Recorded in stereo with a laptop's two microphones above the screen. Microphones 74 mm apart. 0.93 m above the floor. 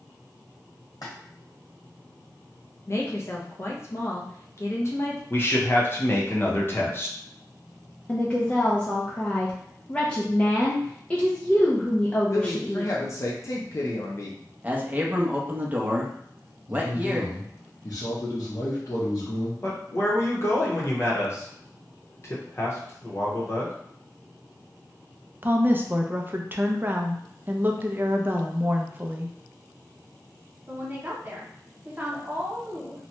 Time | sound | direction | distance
1.0 | a splash | 60° left (ahead or behind) | 1.1 m
2.9 | a woman speaking | 40° left (ahead or behind) | 0.5 m
5.3 | a man speaking | 30° left (ahead or behind) | 0.7 m
8.1 | a woman speaking | 15° left (ahead or behind) | 0.6 m
12.3 | a man speaking | 40° left (ahead or behind) | 0.5 m
14.6 | a man speaking | 25° right (ahead or behind) | 0.7 m
16.7 | a man speaking | 45° left (ahead or behind) | 0.9 m
19.6 | a man speaking | 40° left (ahead or behind) | 1.0 m
25.4 | a woman speaking | 25° right (ahead or behind) | 0.5 m
30.7 | a woman speaking | 20° right (ahead or behind) | 0.7 m